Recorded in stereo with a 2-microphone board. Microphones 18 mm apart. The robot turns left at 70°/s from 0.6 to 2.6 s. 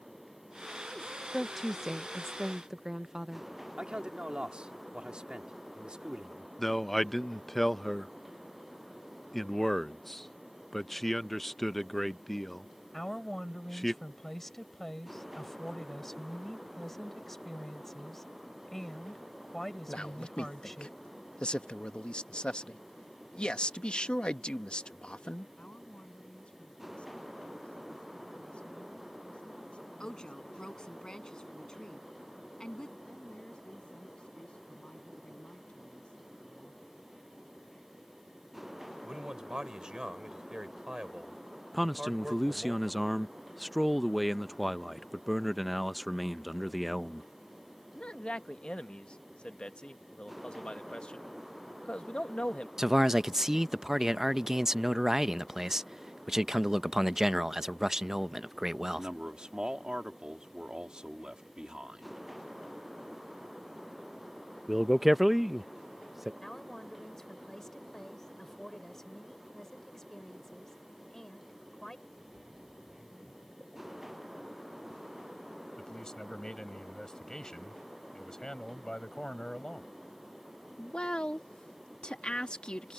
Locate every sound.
1.3 s a woman speaking: 5° left (ahead or behind); by 3.5 s 30° right (ahead or behind)
3.8 s a man speaking: 55° right (ahead or behind)
6.6 s a man speaking: 10° left (ahead or behind)
12.9 s a woman speaking: 15° left (ahead or behind)
19.9 s a man speaking: 60° left (ahead or behind)
25.6 s a woman speaking: 70° left (ahead or behind)
30.0 s a woman speaking: 35° left (ahead or behind)
33.0 s a woman speaking: 60° left (ahead or behind)
39.0 s a man speaking: 45° right (ahead or behind)
41.7 s a man speaking: centre (ahead or behind)
48.0 s a man speaking: 60° left (ahead or behind)
52.8 s a man speaking: 20° right (ahead or behind)
59.0 s a man speaking: 50° right (ahead or behind)
64.7 s a man speaking: 10° right (ahead or behind)
66.4 s a woman speaking: 20° left (ahead or behind)
72.1 s a splash: 40° left (ahead or behind)
75.8 s a man speaking: 30° left (ahead or behind)
80.8 s a woman speaking: 55° left (ahead or behind)